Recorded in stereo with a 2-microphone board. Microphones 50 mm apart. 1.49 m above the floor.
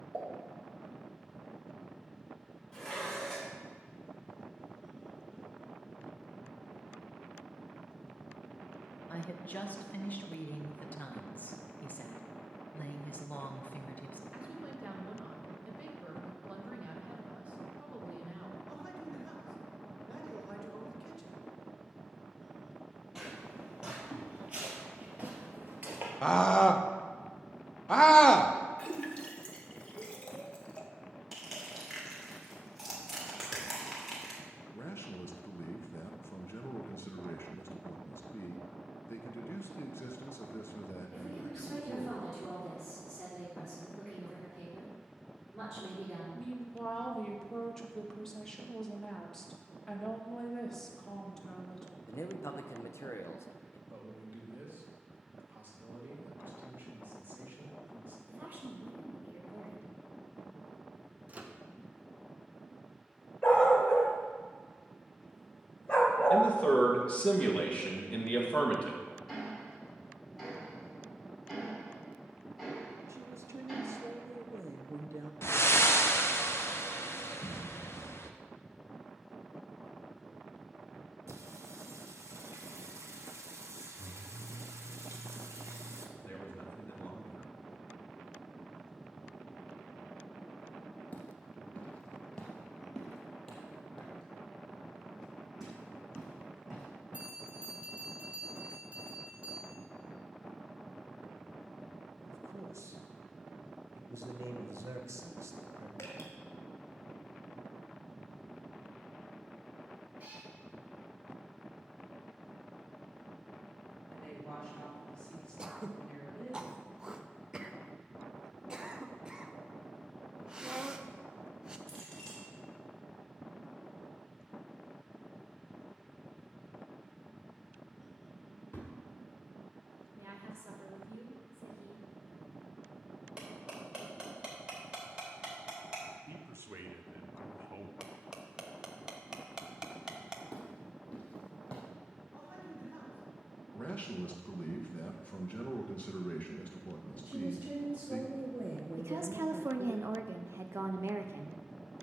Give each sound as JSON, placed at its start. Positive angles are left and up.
{"t": 0.1, "sound": "a pop", "side_deg": -40, "distance_m": 2.5}
{"t": 2.7, "sound": "dishes clattering", "side_deg": 15, "distance_m": 2.0}
{"t": 9.1, "sound": "a woman speaking", "side_deg": 35, "distance_m": 1.0}
{"t": 14.3, "sound": "a woman speaking", "side_deg": -25, "distance_m": 1.5}
{"t": 18.7, "sound": "a man speaking", "side_deg": -5, "distance_m": 2.0}
{"t": 23.1, "sound": "footsteps", "side_deg": -10, "distance_m": 3.0}
{"t": 26.2, "sound": "a scream", "side_deg": 20, "distance_m": 0.7}
{"t": 28.8, "sound": "a splash", "side_deg": 25, "distance_m": 1.1}
{"t": 31.3, "sound": "crushing", "side_deg": 0, "distance_m": 2.5}
{"t": 34.7, "sound": "a man speaking", "side_deg": 60, "distance_m": 1.1}
{"t": 41.1, "sound": "a woman speaking", "side_deg": 0, "distance_m": 5.0}
{"t": 46.3, "sound": "a woman speaking", "side_deg": 10, "distance_m": 1.6}
{"t": 52.1, "sound": "a man speaking", "side_deg": 65, "distance_m": 0.8}
{"t": 53.9, "sound": "a man speaking", "side_deg": -40, "distance_m": 2.0}
{"t": 58.3, "sound": "a woman speaking", "side_deg": -35, "distance_m": 1.9}
{"t": 61.3, "sound": "a microwave", "side_deg": -30, "distance_m": 0.9}
{"t": 63.4, "sound": "a dog barking", "side_deg": 25, "distance_m": 1.9}
{"t": 66.3, "sound": "a man speaking", "side_deg": 25, "distance_m": 1.8}
{"t": 69.3, "sound": "ticking", "side_deg": 0, "distance_m": 3.0}
{"t": 73.1, "sound": "a woman speaking", "side_deg": -70, "distance_m": 1.0}
{"t": 75.4, "sound": "breathing", "side_deg": 60, "distance_m": 0.8}
{"t": 81.3, "sound": "singing", "side_deg": -75, "distance_m": 1.0}
{"t": 86.2, "sound": "a man speaking", "side_deg": 45, "distance_m": 2.5}
{"t": 91.1, "sound": "footsteps", "side_deg": 30, "distance_m": 1.6}
{"t": 97.1, "sound": "a bell", "side_deg": -25, "distance_m": 1.7}
{"t": 102.3, "sound": "a man speaking", "side_deg": -75, "distance_m": 1.1}
{"t": 106.0, "sound": "dripping", "side_deg": 65, "distance_m": 1.7}
{"t": 110.2, "sound": "a cat meowing", "side_deg": -30, "distance_m": 2.5}
{"t": 114.1, "sound": "a woman speaking", "side_deg": 15, "distance_m": 5.0}
{"t": 115.6, "sound": "throat clearing", "side_deg": -15, "distance_m": 0.6}
{"t": 121.9, "sound": "a clink", "side_deg": 10, "distance_m": 3.0}
{"t": 128.7, "sound": "a thud", "side_deg": 45, "distance_m": 2.0}
{"t": 130.2, "sound": "a woman speaking", "side_deg": -55, "distance_m": 2.0}
{"t": 133.4, "sound": "cutlery clinking", "side_deg": -15, "distance_m": 3.0}
{"t": 136.3, "sound": "a man speaking", "side_deg": -55, "distance_m": 0.8}
{"t": 138.0, "sound": "cutlery clinking", "side_deg": -15, "distance_m": 1.0}
{"t": 140.5, "sound": "footsteps", "side_deg": 20, "distance_m": 3.0}
{"t": 142.3, "sound": "a man speaking", "side_deg": -45, "distance_m": 2.5}
{"t": 143.7, "sound": "a man speaking", "side_deg": 30, "distance_m": 1.5}
{"t": 147.2, "sound": "a woman speaking", "side_deg": -30, "distance_m": 1.2}
{"t": 149.0, "sound": "a woman speaking", "side_deg": -60, "distance_m": 0.6}